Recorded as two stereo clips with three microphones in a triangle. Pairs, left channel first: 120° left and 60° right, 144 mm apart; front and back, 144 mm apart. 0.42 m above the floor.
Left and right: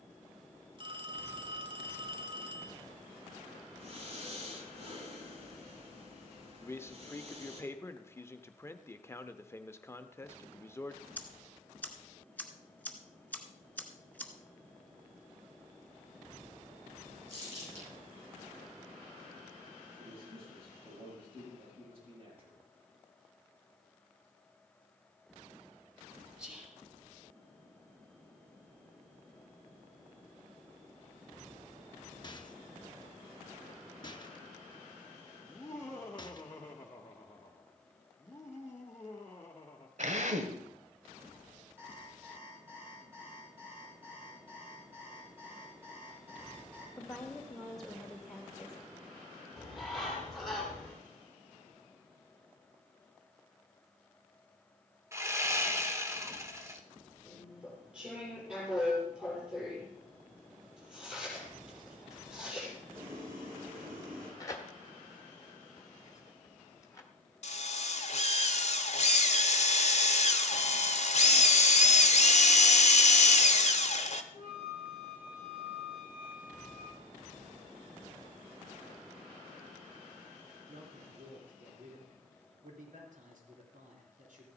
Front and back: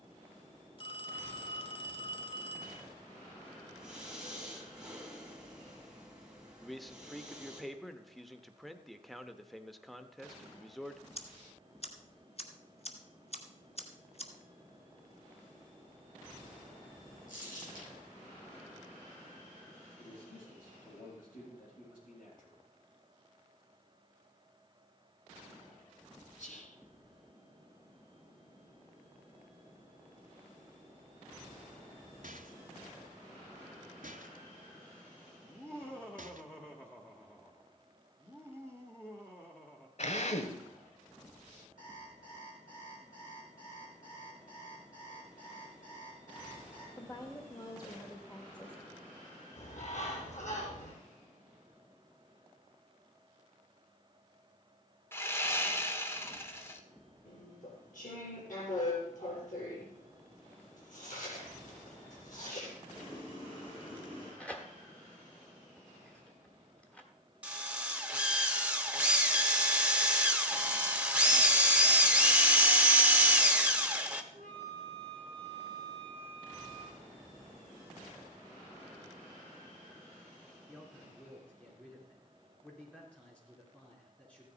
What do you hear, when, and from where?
0.8 s a phone ringing: 30° right, 1.0 m
3.8 s breathing: 95° right, 3 m
6.6 s a man speaking: 85° left, 0.8 m
11.2 s ticking: 40° left, 1.4 m
17.3 s crumpling: 20° right, 8.5 m
20.0 s a man speaking: 15° right, 9.5 m
26.4 s whispering: 25° left, 3 m
32.2 s a rattle: 175° left, 0.8 m
35.4 s laughter: 65° left, 1.2 m
40.0 s a drill: 35° right, 1.1 m
41.8 s an alarm clock: 15° left, 6.5 m
47.0 s a woman speaking: 30° left, 1.4 m
49.6 s a bird: 30° left, 4 m
55.1 s sawing: 40° right, 1.3 m
57.2 s chewing: 25° left, 6 m
62.9 s boiling: 55° right, 6 m
64.4 s tearing paper: 75° left, 1.4 m
67.4 s a drill: 100° left, 0.9 m
74.3 s a flute: 20° right, 3 m
80.7 s a man speaking: 80° right, 4 m